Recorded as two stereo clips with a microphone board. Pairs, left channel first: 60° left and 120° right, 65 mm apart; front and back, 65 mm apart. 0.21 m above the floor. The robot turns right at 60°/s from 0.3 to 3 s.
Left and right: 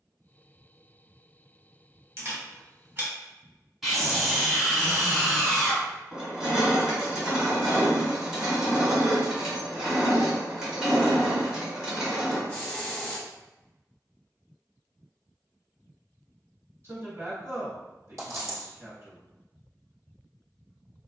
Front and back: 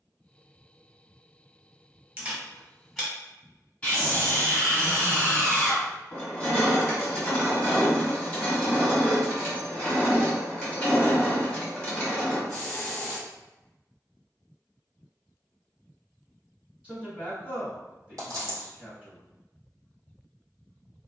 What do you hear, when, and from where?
2.2 s a camera shutter: 140° right, 1.2 m; by 3.1 s 85° right, 1.2 m
3.8 s a scream: 40° right, 1.4 m
6.1 s crushing: 65° right, 1.5 m
12.5 s a hiss: 70° left, 1.0 m
16.8 s a man speaking: 120° right, 1.4 m
18.2 s a dropped coin: 155° right, 1.3 m